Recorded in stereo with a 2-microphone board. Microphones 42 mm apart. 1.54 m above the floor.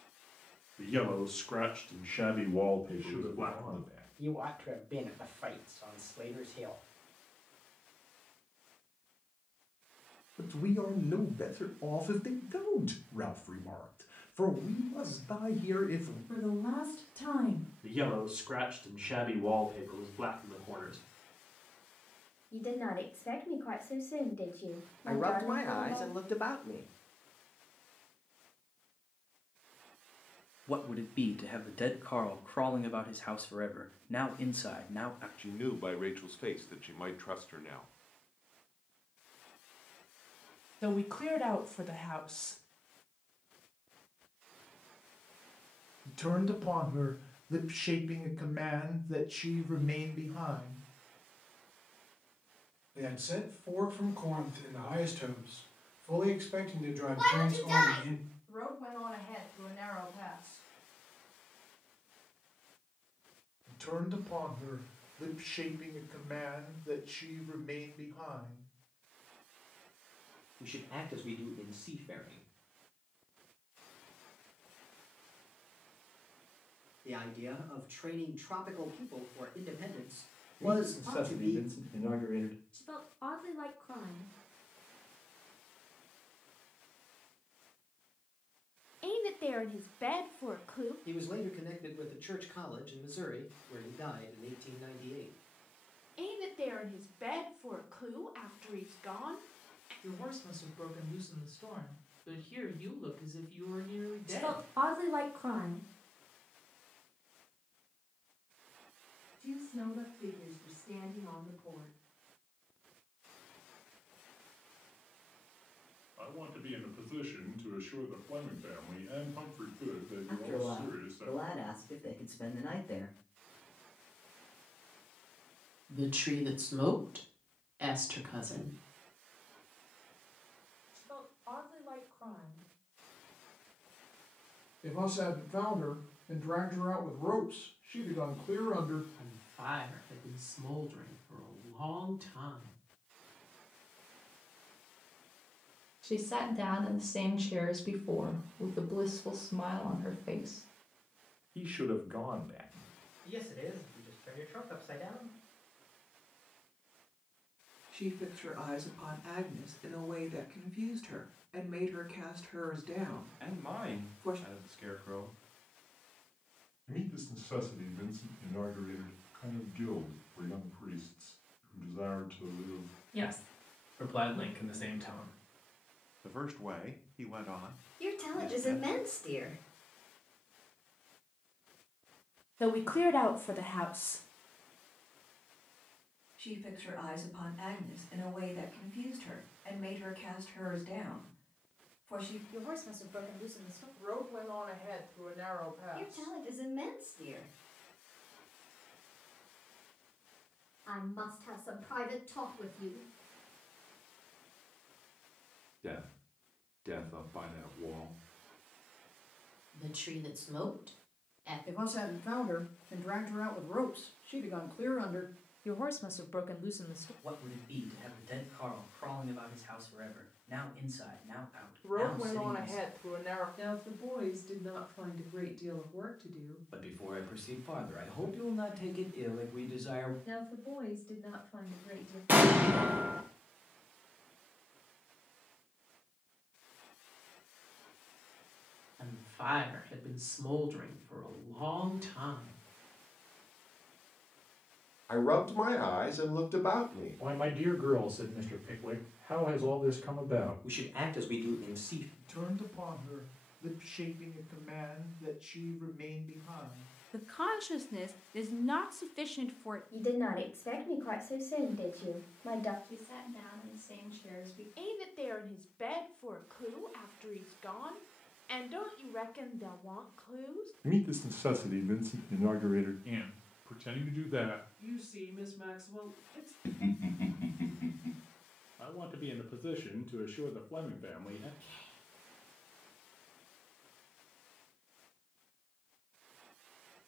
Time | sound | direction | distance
0.8 | a man speaking | 5° right (ahead or behind) | 1.1 m
2.9 | a man speaking | 55° right (ahead or behind) | 2.5 m
4.2 | a man speaking | 65° right (ahead or behind) | 2.5 m
10.4 | a man speaking | 60° left (ahead or behind) | 0.9 m
16.3 | a woman speaking | 50° left (ahead or behind) | 1.8 m
17.8 | a man speaking | 30° right (ahead or behind) | 2.0 m
22.5 | a woman speaking | 65° left (ahead or behind) | 1.1 m
25.1 | a man speaking | 50° left (ahead or behind) | 0.6 m
30.7 | a man speaking | 35° left (ahead or behind) | 0.5 m
35.4 | a man speaking | 35° left (ahead or behind) | 0.5 m
40.8 | a woman speaking | 20° left (ahead or behind) | 0.9 m
46.0 | a man speaking | 5° right (ahead or behind) | 0.8 m
53.0 | a man speaking | 75° right (ahead or behind) | 2.5 m
57.2 | a shout | 10° left (ahead or behind) | 2 m
58.5 | a woman speaking | 55° left (ahead or behind) | 2.5 m
63.7 | a man speaking | 10° left (ahead or behind) | 1.7 m
70.6 | a man speaking | 25° right (ahead or behind) | 0.8 m
77.0 | a man speaking | 55° right (ahead or behind) | 1.4 m
80.6 | a man speaking | 60° left (ahead or behind) | 1.6 m
82.7 | a woman speaking | 30° left (ahead or behind) | 1.7 m
89.0 | a woman speaking | 40° left (ahead or behind) | 0.5 m
91.0 | a man speaking | 40° left (ahead or behind) | 1.5 m
96.2 | a woman speaking | 25° right (ahead or behind) | 1.2 m
100.0 | a woman speaking | 25° left (ahead or behind) | 1.9 m
104.3 | a woman speaking | 70° right (ahead or behind) | 1.2 m
109.4 | a woman speaking | 25° left (ahead or behind) | 3 m
116.2 | a man speaking | 65° right (ahead or behind) | 2.0 m
120.3 | a man speaking | 60° left (ahead or behind) | 1.6 m
125.9 | a woman speaking | 45° right (ahead or behind) | 1.3 m
130.9 | a woman speaking | 70° right (ahead or behind) | 2.5 m
134.8 | a woman speaking | 30° left (ahead or behind) | 1.7 m
139.2 | a woman speaking | 55° right (ahead or behind) | 2 m
146.0 | a woman speaking | 5° left (ahead or behind) | 0.8 m
151.6 | a man speaking | 35° right (ahead or behind) | 0.9 m
153.2 | a man speaking | 35° left (ahead or behind) | 3 m
157.9 | a woman speaking | 20° right (ahead or behind) | 1.6 m
163.4 | a man speaking | 15° right (ahead or behind) | 1.2 m
166.9 | a man speaking | 25° left (ahead or behind) | 3 m
173.1 | a woman speaking | 25° left (ahead or behind) | 2.5 m
176.2 | a man speaking | 10° right (ahead or behind) | 0.6 m
178.0 | a woman speaking | 20° left (ahead or behind) | 1.9 m
182.6 | a woman speaking | 60° left (ahead or behind) | 0.7 m
186.4 | a woman speaking | 30° left (ahead or behind) | 3 m
192.5 | a woman speaking | 70° right (ahead or behind) | 1.2 m
194.0 | a woman speaking | 60° right (ahead or behind) | 2 m
195.9 | a woman speaking | 40° right (ahead or behind) | 2 m
200.9 | a woman speaking | 55° left (ahead or behind) | 1.7 m
205.8 | a man speaking | 40° right (ahead or behind) | 1.1 m
209.7 | a woman speaking | 45° right (ahead or behind) | 2.0 m
211.7 | a woman speaking | 50° left (ahead or behind) | 1.1 m
215.7 | a woman speaking | 75° left (ahead or behind) | 0.5 m
217.2 | a man speaking | 85° right | 1.9 m
221.8 | a woman speaking | 20° left (ahead or behind) | 0.6 m
223.6 | a woman speaking | 5° left (ahead or behind) | 1.3 m
226.7 | a man speaking | 15° left (ahead or behind) | 1.4 m
230.2 | a woman speaking | 50° left (ahead or behind) | 3 m
232.3 | an explosion | 45° right (ahead or behind) | 0.7 m
239.0 | a woman speaking | 75° right (ahead or behind) | 1.9 m
245.1 | a man speaking | 85° left | 0.9 m
247.2 | a man speaking | 70° right (ahead or behind) | 1.6 m
250.6 | a man speaking | 70° right (ahead or behind) | 1.2 m
252.2 | a man speaking | 15° right (ahead or behind) | 1.4 m
257.1 | a woman speaking | centre (ahead or behind) | 0.5 m
259.9 | a woman speaking | 80° left | 1.1 m
262.8 | a woman speaking | 55° left (ahead or behind) | 3.5 m
264.8 | a woman speaking | 30° left (ahead or behind) | 0.7 m
270.8 | a man speaking | 60° right (ahead or behind) | 0.6 m
273.1 | a man speaking | 20° right (ahead or behind) | 0.5 m
274.8 | a woman speaking | 25° right (ahead or behind) | 1.5 m
276.6 | laughter | 85° left | 0.9 m
278.8 | a man speaking | 60° left (ahead or behind) | 0.5 m
281.6 | whispering | 35° left (ahead or behind) | 3.5 m